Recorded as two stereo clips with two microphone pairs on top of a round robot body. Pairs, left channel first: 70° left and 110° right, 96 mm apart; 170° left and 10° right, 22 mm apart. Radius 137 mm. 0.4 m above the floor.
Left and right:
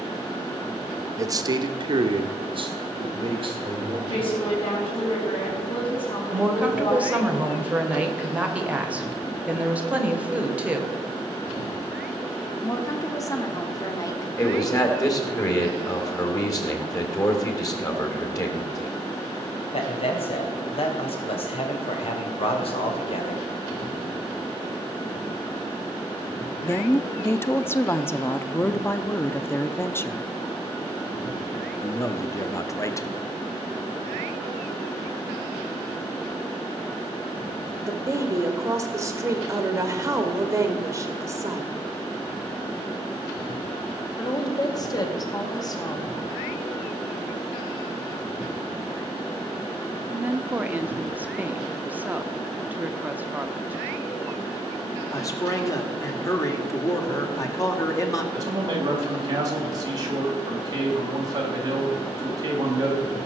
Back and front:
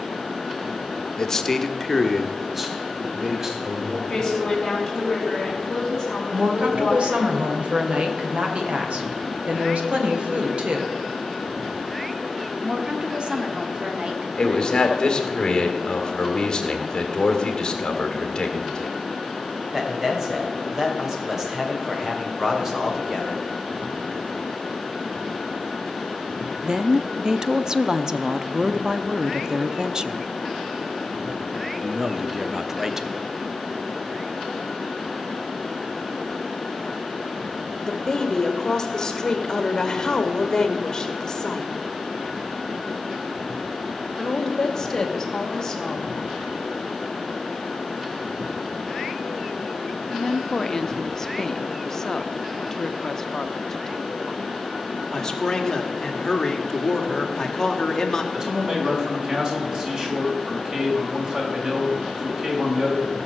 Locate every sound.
1.2 s a man speaking: 155° right, 1.2 m; by 4.0 s 80° right, 2.5 m
4.1 s a woman speaking: 95° left, 4 m
6.3 s a woman speaking: 35° right, 2 m
12.6 s a woman speaking: 25° left, 1.5 m
14.4 s a man speaking: 120° left, 2.5 m
19.7 s a man speaking: 60° left, 2.5 m
26.6 s a woman speaking: 35° left, 0.8 m
31.8 s a man speaking: 60° left, 0.9 m
37.9 s a woman speaking: 155° right, 1.5 m
44.2 s a woman speaking: 115° left, 2 m
50.1 s a woman speaking: 170° right, 1.0 m
55.1 s a man speaking: 120° left, 2 m
58.3 s a man speaking: 60° right, 3.5 m